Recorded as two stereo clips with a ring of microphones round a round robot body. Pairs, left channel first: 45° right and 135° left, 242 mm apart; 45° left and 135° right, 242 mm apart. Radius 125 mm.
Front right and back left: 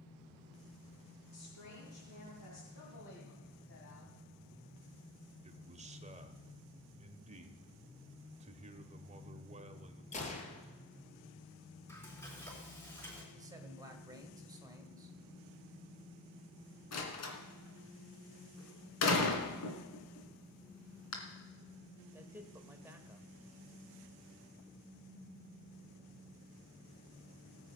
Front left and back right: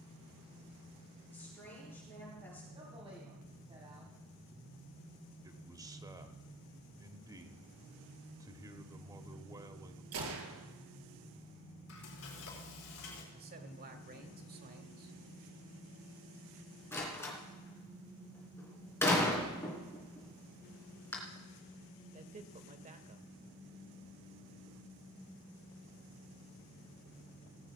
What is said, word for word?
Strange manifest. Don't believe him, said Al. It was sad, indeed, to hear the mother wailing. The seven black rains of slains. That did put my back up.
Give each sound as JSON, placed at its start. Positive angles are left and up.
{"t": 1.3, "sound": "a woman speaking", "azimuth_deg": -35, "distance_m": 6.5}
{"t": 2.7, "sound": "a man speaking", "azimuth_deg": -70, "distance_m": 2.5}
{"t": 5.4, "sound": "a man speaking", "azimuth_deg": 165, "distance_m": 1.1}
{"t": 10.1, "sound": "a gunshot", "azimuth_deg": -105, "distance_m": 2.0}
{"t": 11.9, "sound": "frying", "azimuth_deg": 35, "distance_m": 4.0}
{"t": 13.3, "sound": "a man speaking", "azimuth_deg": -155, "distance_m": 1.7}
{"t": 16.9, "sound": "a door slam", "azimuth_deg": -35, "distance_m": 2.5}
{"t": 22.1, "sound": "a man speaking", "azimuth_deg": -150, "distance_m": 1.1}